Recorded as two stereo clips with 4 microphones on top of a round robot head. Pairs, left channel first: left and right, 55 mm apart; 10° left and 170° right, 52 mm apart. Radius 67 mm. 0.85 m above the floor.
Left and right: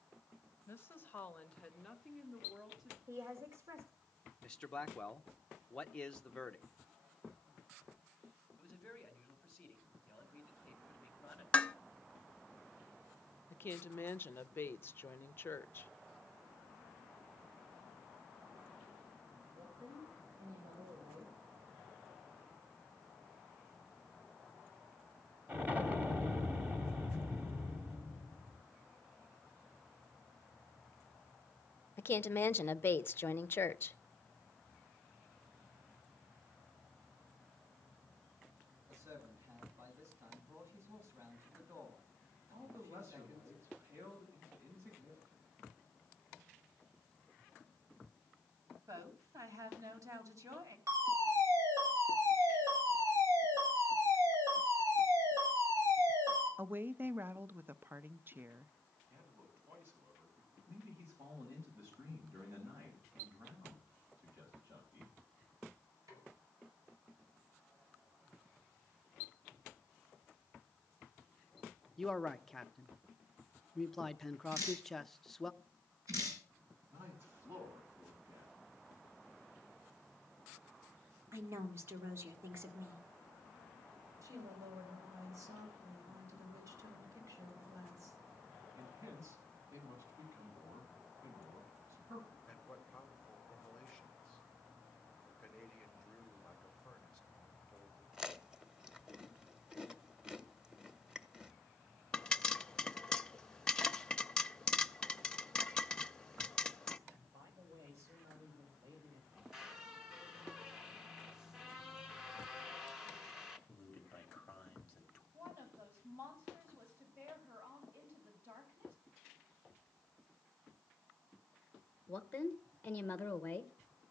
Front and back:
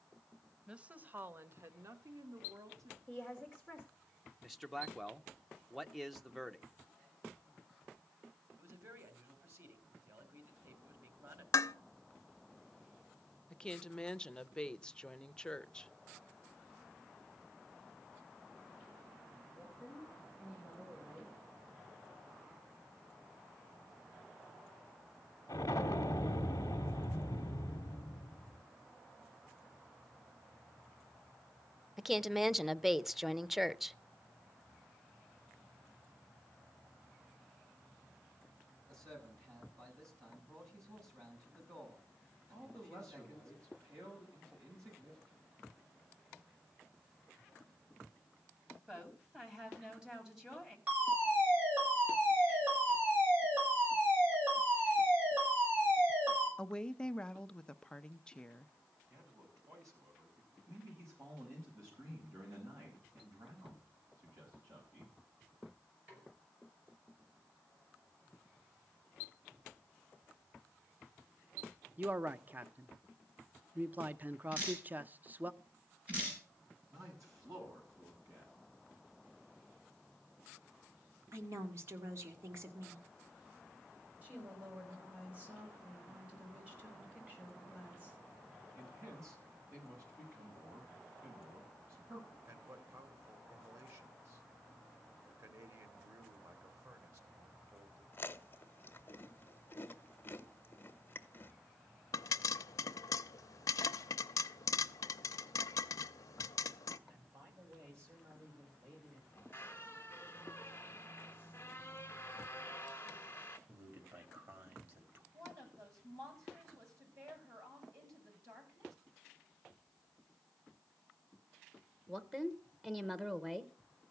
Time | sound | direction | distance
0.7 | a woman speaking | 120° left | 0.9 m
3.1 | a woman speaking | 85° right | 1.5 m
4.4 | a man speaking | 110° left | 0.6 m
8.6 | a man speaking | 160° left | 3 m
11.5 | dishes clattering | 20° left | 0.6 m
13.5 | a woman speaking | 75° left | 0.5 m
19.5 | a woman speaking | 100° right | 5 m
25.5 | an explosion | 35° right | 1.1 m
32.0 | a woman speaking | 105° left | 0.6 m
38.9 | a man speaking | 140° right | 7 m
42.5 | a man speaking | 135° right | 7.5 m
48.9 | a woman speaking | 95° right | 2.5 m
50.9 | a fire alarm | 115° right | 7.5 m
56.6 | a woman speaking | 60° right | 0.6 m
59.1 | a man speaking | 145° right | 5.5 m
60.7 | a man speaking | 135° right | 6 m
66.1 | a snare drum | 115° right | 7 m
72.0 | a man speaking | 170° left | 0.6 m
74.5 | dripping | 105° right | 7.5 m
76.9 | a man speaking | 140° right | 6.5 m
81.3 | a woman speaking | 135° right | 1.8 m
84.2 | a woman speaking | 110° right | 5 m
88.8 | a man speaking | 135° right | 6 m
92.5 | a man speaking | 165° left | 2 m
98.1 | chewing | 20° right | 1.2 m
102.1 | a pop | 10° left | 0.7 m
107.1 | a man speaking | 130° right | 4 m
109.3 | a squeak | 20° right | 0.8 m
113.7 | a man speaking | 160° left | 2 m
115.3 | a woman speaking | 145° right | 6.5 m
122.1 | a woman speaking | 130° left | 0.9 m